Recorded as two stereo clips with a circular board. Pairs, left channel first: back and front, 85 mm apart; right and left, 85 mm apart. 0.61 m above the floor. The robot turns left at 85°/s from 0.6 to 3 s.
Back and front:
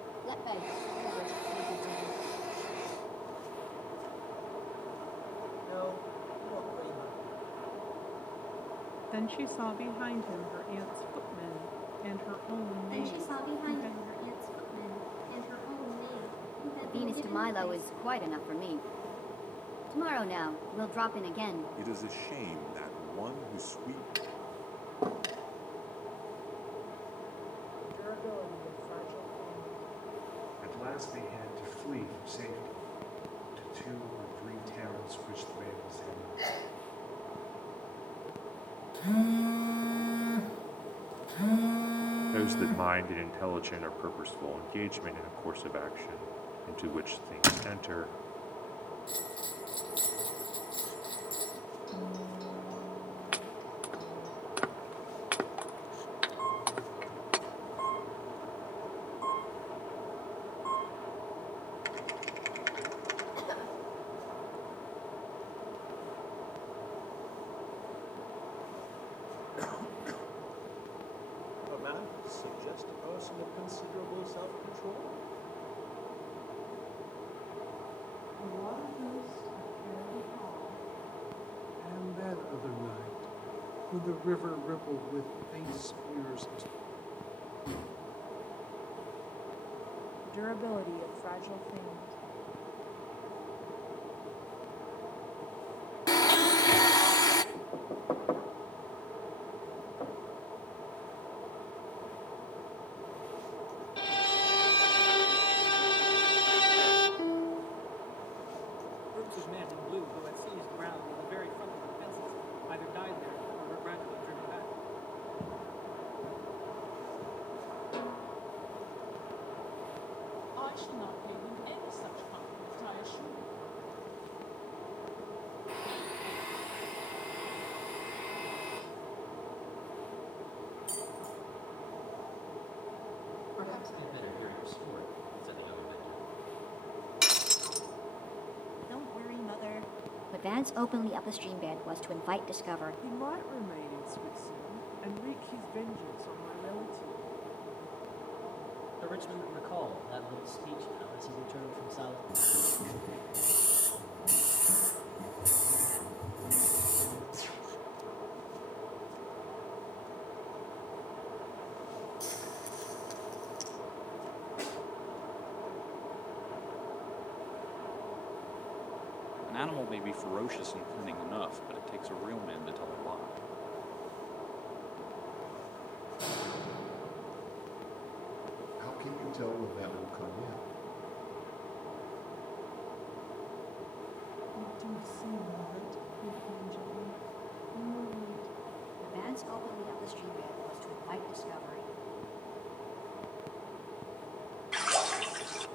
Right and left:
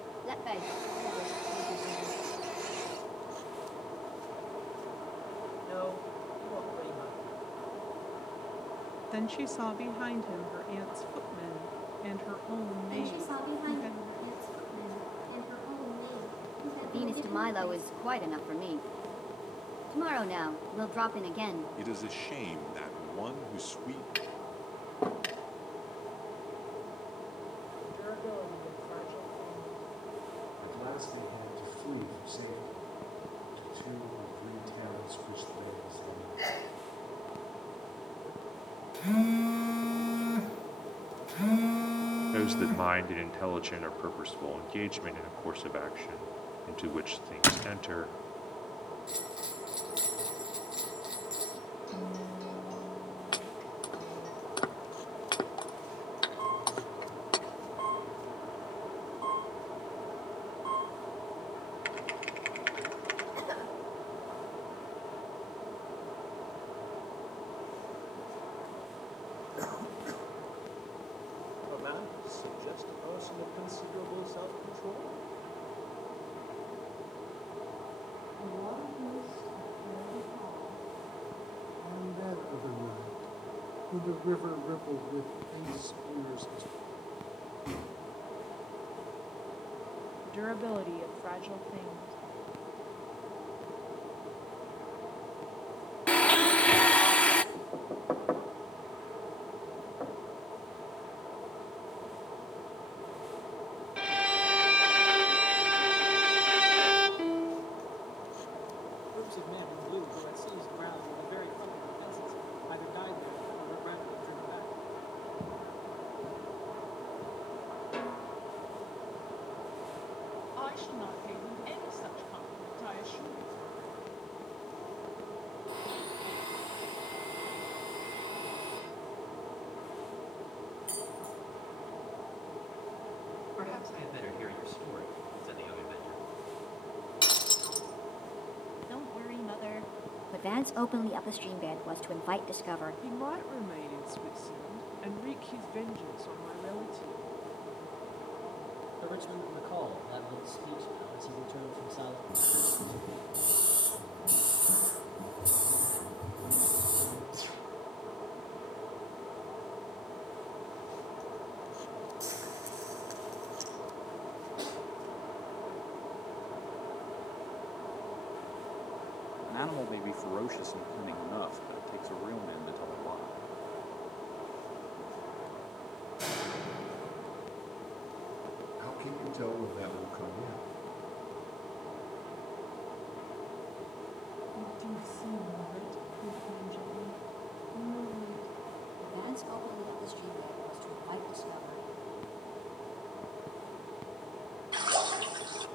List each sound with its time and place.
0.2 s a woman speaking: 170° left, 1.1 m; by 2.2 s 35° left, 1.1 m
5.7 s a man speaking: 155° right, 3 m
9.1 s a woman speaking: 170° right, 0.5 m
12.9 s a woman speaking: 135° left, 5.5 m
16.8 s a woman speaking: 140° left, 0.8 m
21.8 s a man speaking: 5° right, 0.6 m
24.1 s tapping: 20° right, 1.6 m
27.9 s a woman speaking: 135° right, 2.5 m
30.6 s a man speaking: 95° left, 8.5 m
36.4 s a sneeze: 140° right, 3 m
38.9 s a phone buzzing: straight behind, 3.5 m
42.3 s a man speaking: 20° left, 1.0 m
47.4 s a door slam: 40° right, 0.9 m
49.1 s a bell: 170° left, 3 m
51.9 s a guitar: 170° right, 5.5 m
53.3 s chopping: 70° right, 0.6 m
56.4 s a camera shutter: 120° left, 6.5 m
61.9 s typing on a keyboard: 30° left, 1.8 m
63.4 s a cough: 140° left, 2 m
69.6 s a cough: 105° left, 1.1 m
71.7 s a man speaking: 45° left, 2.0 m
78.4 s a woman speaking: 110° left, 6 m
81.8 s a man speaking: 100° left, 1.5 m
85.6 s knocking: 175° left, 3 m
90.2 s a woman speaking: 160° left, 0.6 m
96.1 s a blender: 160° right, 0.8 m
97.5 s knocking: 165° left, 2.5 m
104.0 s a violin: 170° left, 1.0 m
107.2 s a piano: 170° left, 0.6 m
109.1 s a man speaking: 65° right, 1.5 m
115.4 s footsteps: 80° left, 2.5 m; by 117.3 s 90° left, 3.5 m
117.9 s a snare drum: 170° right, 1.5 m
120.6 s a woman speaking: 165° right, 3.5 m
125.7 s a blender: 105° left, 7 m
130.9 s keys jangling: 160° left, 10 m
133.6 s a man speaking: 165° right, 5.5 m
137.2 s breaking glass: 85° right, 1.4 m
138.9 s a man speaking: 140° right, 1.0 m
140.3 s a woman speaking: 50° right, 0.9 m
143.0 s a woman speaking: 175° right, 0.6 m
149.0 s a man speaking: 105° left, 5 m
152.3 s a scream: 90° left, 10 m
157.3 s a gunshot: 125° left, 6 m
162.2 s frying: 140° left, 5.5 m
164.6 s a snare drum: 120° left, 8.5 m
169.5 s a man speaking: 95° right, 0.7 m
176.2 s a door slam: straight behind, 3 m
178.8 s a man speaking: 145° left, 8 m
184.6 s a woman speaking: 140° right, 3.5 m
189.0 s a woman speaking: 105° left, 4 m
194.7 s a splash: 85° left, 1.1 m